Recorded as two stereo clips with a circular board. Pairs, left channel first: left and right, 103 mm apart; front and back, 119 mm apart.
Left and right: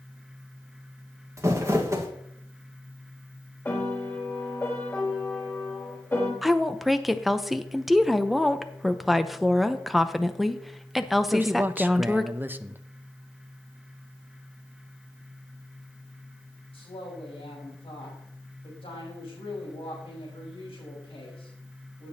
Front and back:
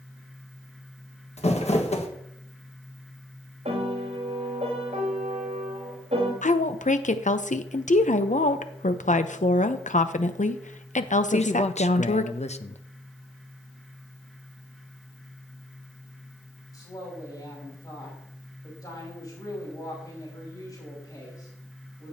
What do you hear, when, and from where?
1.4 s crumpling: 30° right, 1.4 m
3.6 s a piano: 155° left, 3.5 m
6.4 s a woman speaking: 5° right, 0.7 m
11.3 s a man speaking: 20° right, 0.6 m
16.7 s a woman speaking: 60° left, 4.5 m